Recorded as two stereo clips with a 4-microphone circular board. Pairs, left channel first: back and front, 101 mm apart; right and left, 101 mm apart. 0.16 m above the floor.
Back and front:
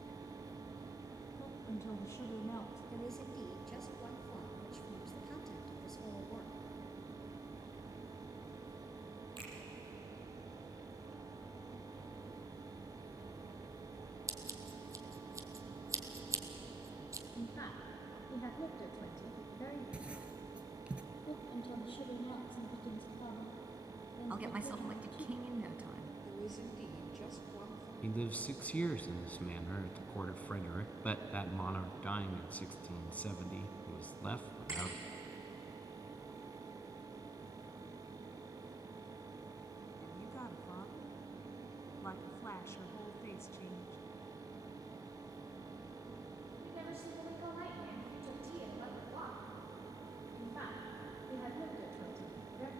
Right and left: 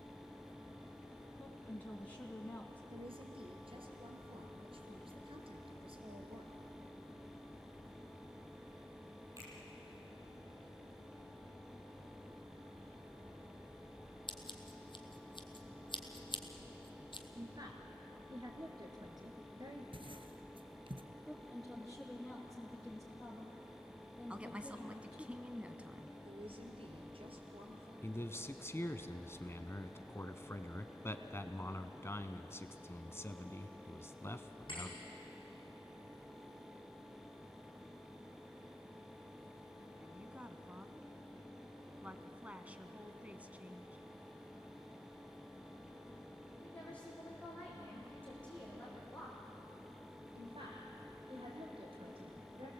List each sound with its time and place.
1.4 s a woman speaking: 150° right, 1.5 m
2.9 s a woman speaking: 95° left, 3 m
9.4 s a finger snap: 35° left, 5.5 m
14.3 s scissors: 55° right, 1.6 m
17.4 s a woman speaking: 125° left, 2.5 m
19.9 s writing: 75° left, 1.2 m
21.3 s a woman speaking: 175° right, 2.5 m
24.3 s a woman speaking: 40° left, 1.1 m
26.2 s a woman speaking: 90° left, 3.5 m
28.0 s a man speaking: 120° right, 1.1 m
34.7 s a thud: 55° right, 4.5 m
40.0 s a woman speaking: 150° left, 1.2 m
46.6 s a woman speaking: 15° right, 8 m
50.3 s a woman speaking: 65° left, 7.5 m